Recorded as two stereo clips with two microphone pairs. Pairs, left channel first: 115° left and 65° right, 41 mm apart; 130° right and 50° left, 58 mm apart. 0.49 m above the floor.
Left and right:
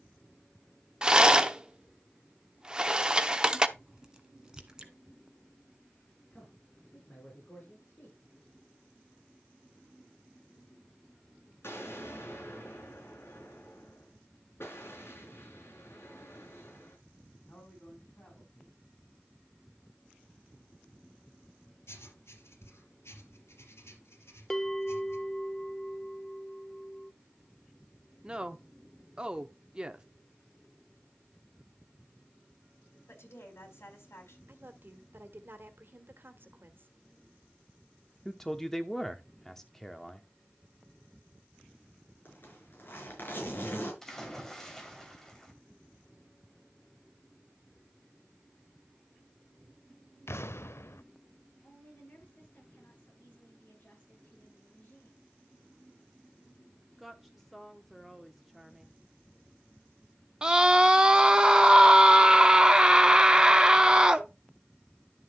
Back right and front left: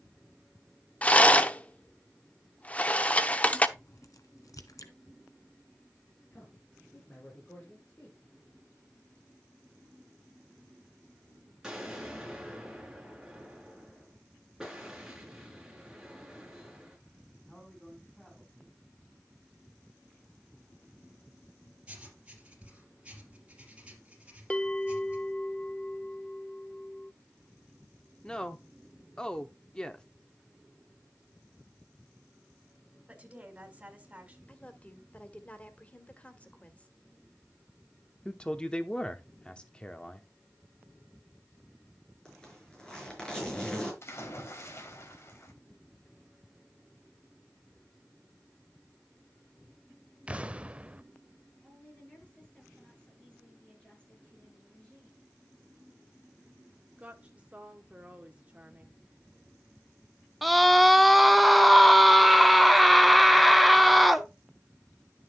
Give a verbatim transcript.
No. Oh, yes. But today that satisfaction... I loved you, but I did not apprehend the consequence. Who told you they were? Asked Caroline. Only the nervous system cannot so easily be adjusted to a new regime. Scotch songs are always charming. Ah!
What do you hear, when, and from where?
1.0 s a rattle: 110° right, 0.8 m
3.8 s a crack: 135° right, 1.5 m
6.3 s a man speaking: 170° left, 6.5 m
11.6 s an explosion: 135° left, 5.5 m
17.4 s a man speaking: 155° left, 4.5 m
21.9 s writing: 120° left, 4 m
24.5 s a bell: 175° right, 0.7 m
28.2 s a woman speaking: 90° right, 0.7 m
33.1 s a woman speaking: 120° left, 4.5 m
34.5 s a woman speaking: 70° right, 1.7 m
38.2 s a man speaking: 170° right, 0.9 m
42.2 s a zipper: 155° left, 5.5 m
44.0 s a splash: 165° right, 3 m
50.3 s an explosion: 120° left, 0.5 m
51.6 s a woman speaking: 160° left, 7.5 m
57.0 s a woman speaking: 20° left, 1.0 m
60.4 s a scream: 45° right, 0.8 m